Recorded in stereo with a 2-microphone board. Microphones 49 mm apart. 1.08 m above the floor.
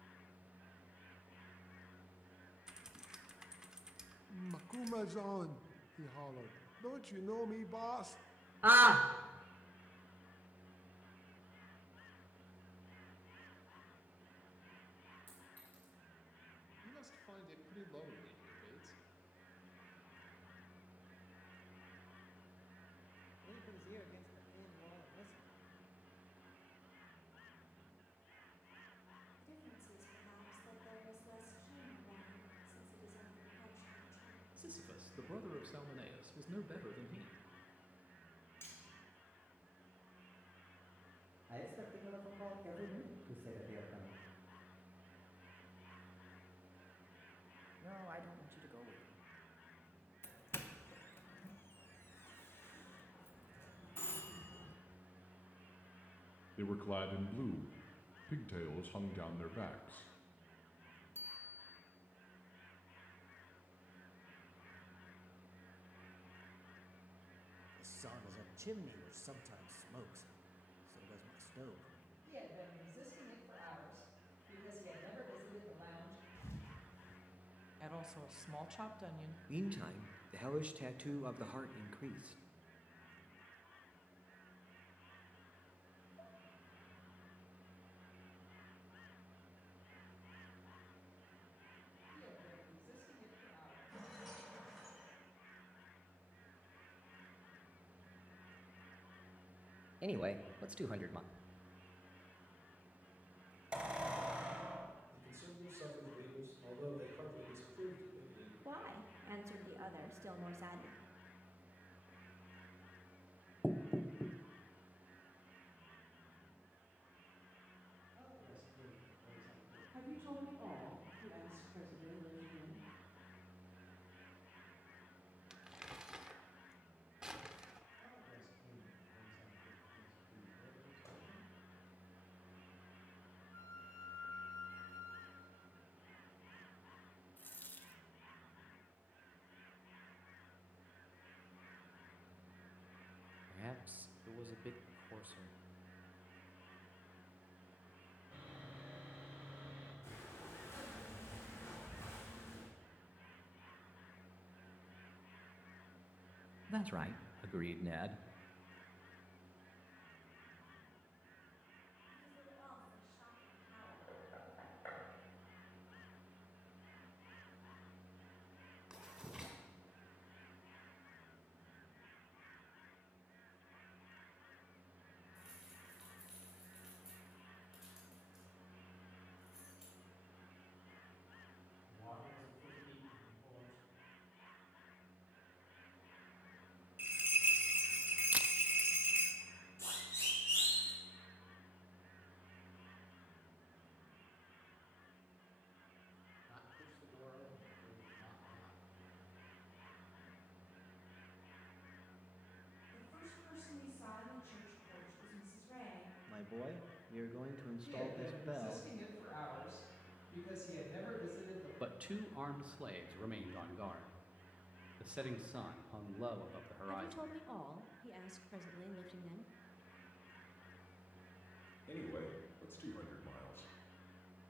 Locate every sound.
2.7 s typing on a keyboard: 15° right (ahead or behind), 0.9 m
4.3 s a man speaking: 5° left (ahead or behind), 0.6 m
8.6 s a scream: 40° right (ahead or behind), 0.9 m
15.3 s a clink: 30° left (ahead or behind), 6 m
16.8 s a man speaking: 5° right (ahead or behind), 1.6 m
23.4 s a man speaking: 60° left (ahead or behind), 1.3 m
29.4 s a woman speaking: 70° left (ahead or behind), 3.5 m
34.6 s a man speaking: 30° right (ahead or behind), 1.3 m
38.6 s cutlery clinking: 55° left (ahead or behind), 3.5 m
41.5 s a man speaking: 40° right (ahead or behind), 1.8 m
47.8 s a man speaking: 55° right (ahead or behind), 1.3 m
50.2 s a doorbell: 55° left (ahead or behind), 1.0 m
56.6 s a man speaking: 40° left (ahead or behind), 0.7 m
61.1 s a bicycle bell: 50° right (ahead or behind), 2 m
67.8 s a man speaking: 70° right (ahead or behind), 0.9 m
72.2 s a woman speaking: 55° right (ahead or behind), 5.5 m
76.3 s a thud: 65° left (ahead or behind), 1.9 m
77.8 s a woman speaking: 10° right (ahead or behind), 0.9 m
79.5 s a man speaking: 25° right (ahead or behind), 0.8 m
86.2 s dishes clattering: 70° left (ahead or behind), 1.1 m
92.1 s a woman speaking: 35° left (ahead or behind), 4 m
93.9 s a rattle: centre (ahead or behind), 6.5 m
100.0 s a man speaking: 20° right (ahead or behind), 0.8 m
101.3 s a squeak: 25° right (ahead or behind), 2.5 m
105.1 s a man speaking: 65° right (ahead or behind), 4.5 m
108.7 s a woman speaking: 75° right (ahead or behind), 1.7 m
113.6 s knocking: 10° left (ahead or behind), 0.7 m
118.2 s a man speaking: 25° right (ahead or behind), 5 m
119.9 s a woman speaking: 55° right (ahead or behind), 2.5 m
125.5 s crumpling: 15° right (ahead or behind), 0.8 m
128.0 s a man speaking: 20° right (ahead or behind), 5.5 m
131.0 s a microwave: 85° left, 3.5 m
133.5 s a flute: 85° left, 7.5 m
137.4 s a dropped coin: 40° left (ahead or behind), 0.6 m
143.5 s a man speaking: 35° right (ahead or behind), 0.7 m
148.3 s sawing: 30° right (ahead or behind), 5.5 m
150.0 s breathing: 65° left (ahead or behind), 3.5 m
156.7 s a man speaking: 25° right (ahead or behind), 0.7 m
162.1 s a woman speaking: 30° left (ahead or behind), 6.5 m
163.8 s knocking: 65° left (ahead or behind), 6.5 m
168.9 s writing: 15° right (ahead or behind), 3.5 m
175.3 s keys jangling: 5° right (ahead or behind), 4 m
181.9 s a man speaking: 85° left, 8 m
187.0 s a bell: 40° right (ahead or behind), 1.2 m
188.3 s a camera shutter: 35° right (ahead or behind), 0.6 m
189.8 s a siren: 65° left (ahead or behind), 6.5 m; by 190.9 s 60° left (ahead or behind), 7 m
196.5 s a man speaking: 15° left (ahead or behind), 3 m
202.9 s a woman speaking: 75° left (ahead or behind), 4.5 m
206.3 s a man speaking: 20° right (ahead or behind), 1.2 m
207.8 s a woman speaking: 65° left (ahead or behind), 7 m
211.8 s a man speaking: 25° right (ahead or behind), 1.2 m
216.9 s a woman speaking: 5° right (ahead or behind), 1.2 m
221.9 s a man speaking: 50° left (ahead or behind), 2 m